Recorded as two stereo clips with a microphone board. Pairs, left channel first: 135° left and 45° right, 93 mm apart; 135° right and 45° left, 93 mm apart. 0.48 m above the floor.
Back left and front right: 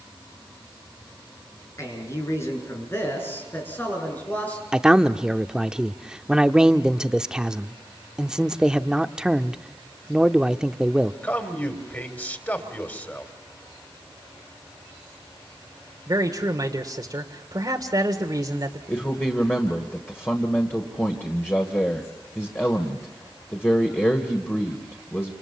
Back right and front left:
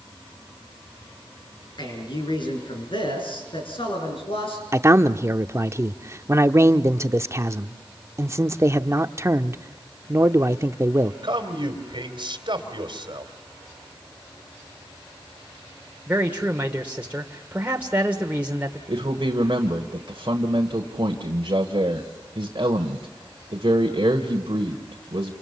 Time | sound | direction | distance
1.8 | a man speaking | 170° right | 6.5 m
4.7 | a man speaking | 30° left | 0.8 m
11.2 | a man speaking | 65° left | 3 m
16.1 | a man speaking | 20° right | 1.6 m
18.9 | a man speaking | 65° left | 1.7 m